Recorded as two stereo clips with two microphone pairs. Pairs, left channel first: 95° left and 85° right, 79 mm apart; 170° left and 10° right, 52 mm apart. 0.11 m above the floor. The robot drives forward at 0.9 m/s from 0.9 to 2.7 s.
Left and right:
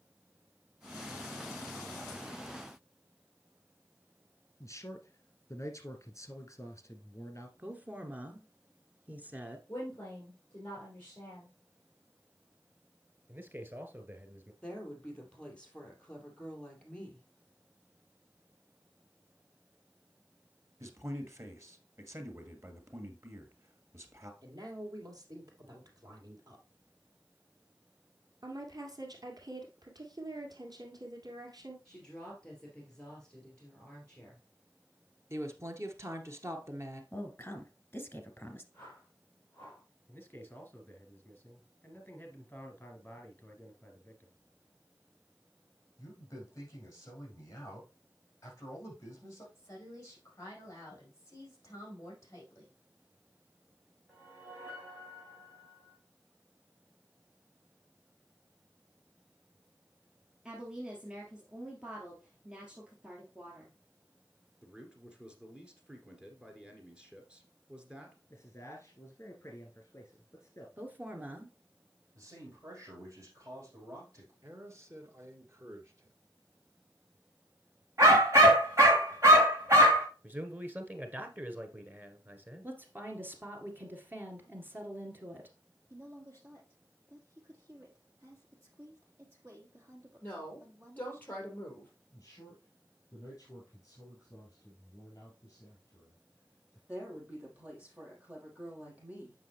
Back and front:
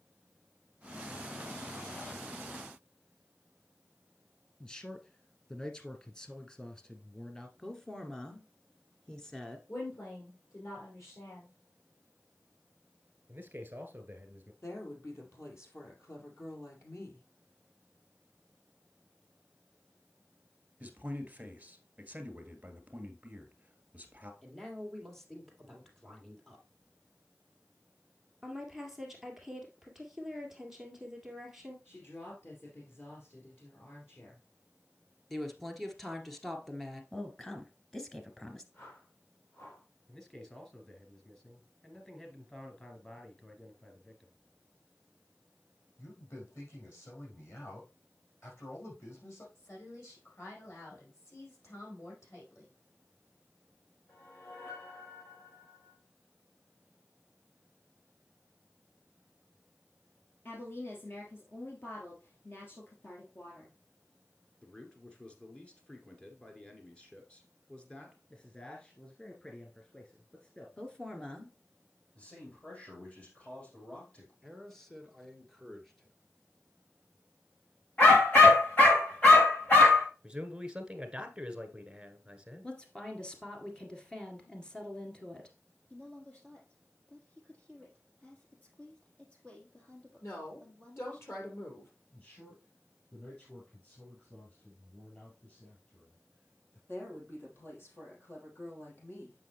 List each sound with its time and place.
4.6 s a man speaking: 110° left, 1.6 m
7.6 s a woman speaking: 125° right, 1.1 m
9.7 s a woman speaking: 160° left, 4 m
13.3 s a man speaking: 35° right, 2 m
14.6 s a woman speaking: 170° left, 2.5 m
20.8 s a man speaking: 55° right, 1.6 m
24.4 s a man speaking: 105° right, 2.5 m
28.4 s a woman speaking: 90° right, 1.8 m
31.9 s a woman speaking: 170° left, 2.5 m
35.3 s a woman speaking: 105° right, 1.3 m
37.1 s a woman speaking: 115° left, 1.3 m
38.7 s a whoosh: 160° left, 3 m
40.1 s a man speaking: 125° left, 1.9 m
46.0 s a man speaking: 145° left, 5 m
49.5 s a woman speaking: 150° left, 4.5 m
54.1 s a whoosh: 155° right, 4 m
60.5 s a woman speaking: 160° right, 1.9 m
64.6 s a man speaking: 150° right, 1.7 m
68.3 s a man speaking: 115° left, 2.0 m
70.8 s a woman speaking: 130° right, 1.4 m
72.2 s a man speaking: 125° right, 4.5 m
74.4 s a man speaking: 105° right, 1.7 m
78.0 s a dog barking: 135° right, 2.5 m
80.2 s a man speaking: 60° right, 1.1 m
82.6 s a woman speaking: 125° right, 1.8 m
85.9 s a woman speaking: 130° right, 3.5 m
90.2 s a woman speaking: 160° left, 3 m
92.1 s a man speaking: 135° left, 2.5 m
96.9 s a woman speaking: 150° right, 4 m